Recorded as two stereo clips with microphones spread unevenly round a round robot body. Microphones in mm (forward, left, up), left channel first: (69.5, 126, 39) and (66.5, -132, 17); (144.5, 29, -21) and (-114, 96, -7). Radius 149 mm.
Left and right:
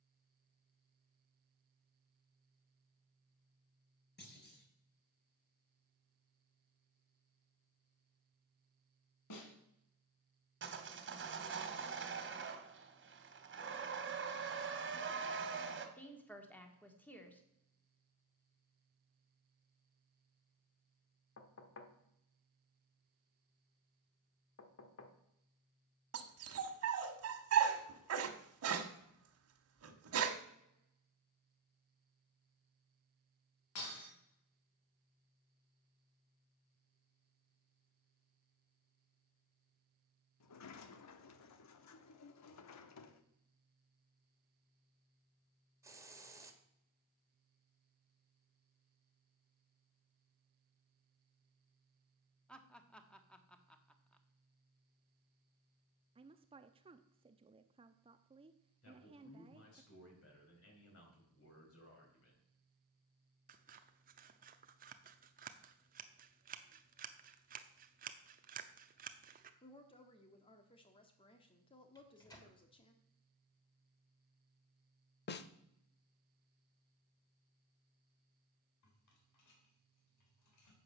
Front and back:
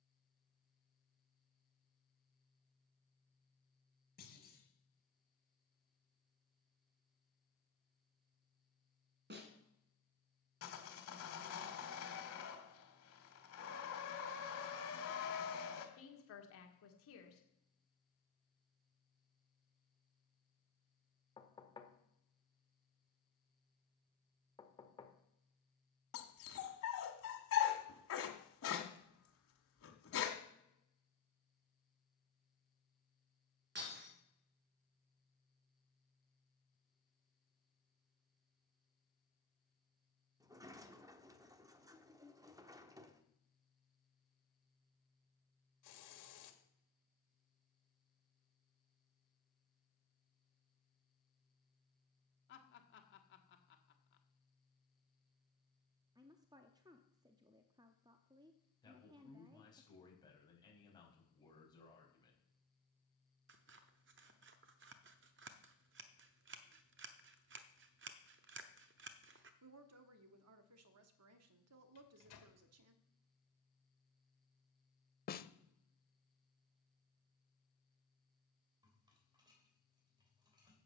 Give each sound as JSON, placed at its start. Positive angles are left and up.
{"t": 4.2, "sound": "a clunk", "azimuth_deg": 40, "distance_m": 5.0}
{"t": 9.3, "sound": "a snare drum", "azimuth_deg": 115, "distance_m": 2.0}
{"t": 10.6, "sound": "sawing", "azimuth_deg": -55, "distance_m": 1.7}
{"t": 16.0, "sound": "a woman speaking", "azimuth_deg": 5, "distance_m": 1.7}
{"t": 21.4, "sound": "knocking", "azimuth_deg": 60, "distance_m": 1.3}
{"t": 26.1, "sound": "a dog barking", "azimuth_deg": -60, "distance_m": 1.3}
{"t": 33.8, "sound": "breaking glass", "azimuth_deg": 120, "distance_m": 3.5}
{"t": 40.4, "sound": "a sliding door", "azimuth_deg": 90, "distance_m": 1.0}
{"t": 45.8, "sound": "a hiss", "azimuth_deg": -15, "distance_m": 1.6}
{"t": 52.5, "sound": "laughter", "azimuth_deg": 0, "distance_m": 1.6}
{"t": 56.1, "sound": "a woman speaking", "azimuth_deg": -125, "distance_m": 0.6}
{"t": 58.8, "sound": "a man speaking", "azimuth_deg": 60, "distance_m": 4.5}
{"t": 63.5, "sound": "scissors", "azimuth_deg": -145, "distance_m": 0.6}
{"t": 69.6, "sound": "a woman speaking", "azimuth_deg": 160, "distance_m": 1.2}
{"t": 72.0, "sound": "a microwave", "azimuth_deg": 15, "distance_m": 2.0}
{"t": 75.3, "sound": "a snare drum", "azimuth_deg": 45, "distance_m": 0.7}
{"t": 78.8, "sound": "a rattle", "azimuth_deg": 90, "distance_m": 3.0}